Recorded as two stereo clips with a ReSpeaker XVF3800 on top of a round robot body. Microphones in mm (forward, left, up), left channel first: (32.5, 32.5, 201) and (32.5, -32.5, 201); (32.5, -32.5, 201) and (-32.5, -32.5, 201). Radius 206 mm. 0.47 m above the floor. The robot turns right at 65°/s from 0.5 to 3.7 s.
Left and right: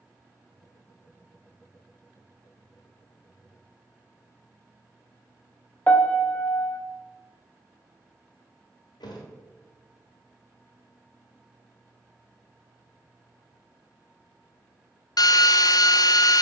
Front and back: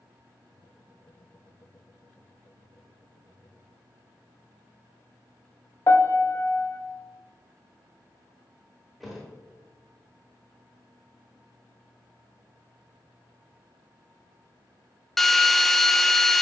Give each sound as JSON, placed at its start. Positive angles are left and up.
{"t": 5.9, "sound": "a piano", "azimuth_deg": 25, "distance_m": 0.8}
{"t": 9.0, "sound": "a thud", "azimuth_deg": 90, "distance_m": 1.2}
{"t": 15.2, "sound": "a drill", "azimuth_deg": 85, "distance_m": 0.5}